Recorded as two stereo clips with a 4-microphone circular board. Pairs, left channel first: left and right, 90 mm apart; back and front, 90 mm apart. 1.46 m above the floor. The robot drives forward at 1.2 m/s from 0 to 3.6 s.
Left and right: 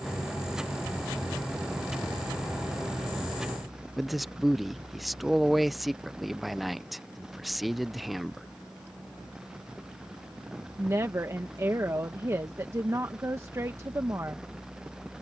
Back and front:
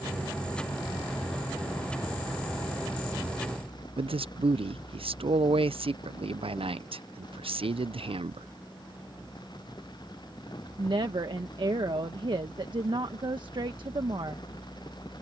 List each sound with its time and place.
4.0 s a man speaking: straight ahead
10.8 s a woman speaking: 30° right